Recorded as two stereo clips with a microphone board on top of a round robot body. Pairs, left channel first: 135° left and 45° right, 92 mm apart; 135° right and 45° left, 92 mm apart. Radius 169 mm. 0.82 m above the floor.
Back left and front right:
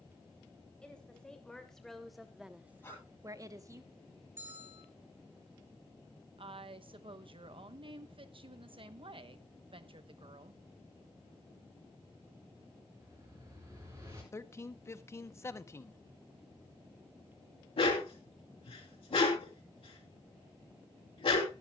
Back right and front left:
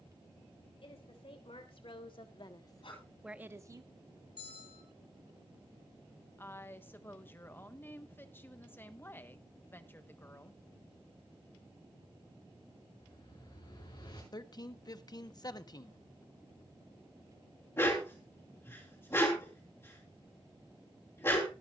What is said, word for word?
It is the Saint Mark's Rose of Venice, where it is you. I suppose your own name fits you in the same way, ventured the girl. Thirteen, fifteen, seventeen.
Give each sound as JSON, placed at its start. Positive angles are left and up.
{"t": 0.8, "sound": "a woman speaking", "azimuth_deg": -145, "distance_m": 3.5}
{"t": 2.8, "sound": "breathing", "azimuth_deg": -155, "distance_m": 8.0}
{"t": 4.4, "sound": "a bell", "azimuth_deg": -110, "distance_m": 4.5}
{"t": 6.4, "sound": "a woman speaking", "azimuth_deg": -70, "distance_m": 1.1}
{"t": 13.0, "sound": "a whoosh", "azimuth_deg": -105, "distance_m": 7.5}
{"t": 14.3, "sound": "a man speaking", "azimuth_deg": -170, "distance_m": 1.1}
{"t": 17.8, "sound": "a dog barking", "azimuth_deg": 160, "distance_m": 3.0}